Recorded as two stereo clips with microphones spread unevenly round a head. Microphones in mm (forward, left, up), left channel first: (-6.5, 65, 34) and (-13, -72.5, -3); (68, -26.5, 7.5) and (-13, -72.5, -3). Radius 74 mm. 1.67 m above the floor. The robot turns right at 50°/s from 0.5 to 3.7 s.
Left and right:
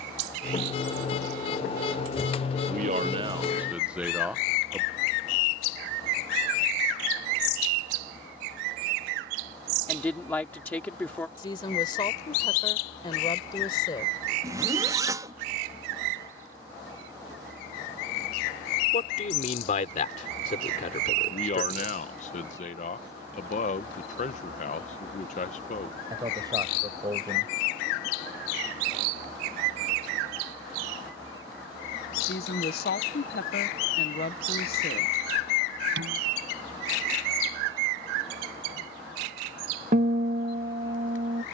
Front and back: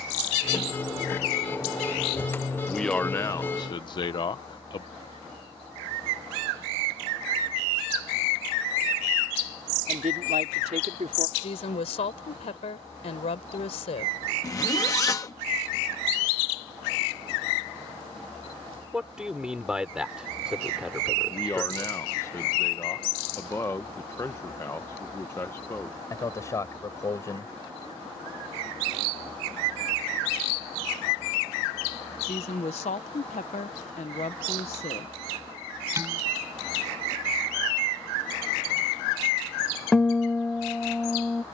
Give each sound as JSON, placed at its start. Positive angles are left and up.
{"t": 2.6, "sound": "a man speaking", "azimuth_deg": -60}
{"t": 9.9, "sound": "a woman speaking", "azimuth_deg": 165}
{"t": 11.4, "sound": "a woman speaking", "azimuth_deg": 30}
{"t": 14.4, "sound": "a zipper", "azimuth_deg": -15}
{"t": 18.9, "sound": "a man speaking", "azimuth_deg": 125}
{"t": 21.3, "sound": "a man speaking", "azimuth_deg": 95}
{"t": 26.1, "sound": "a man speaking", "azimuth_deg": -25}
{"t": 32.2, "sound": "a woman speaking", "azimuth_deg": 65}
{"t": 36.0, "sound": "dishes clattering", "azimuth_deg": -90}
{"t": 39.9, "sound": "a guitar", "azimuth_deg": -50}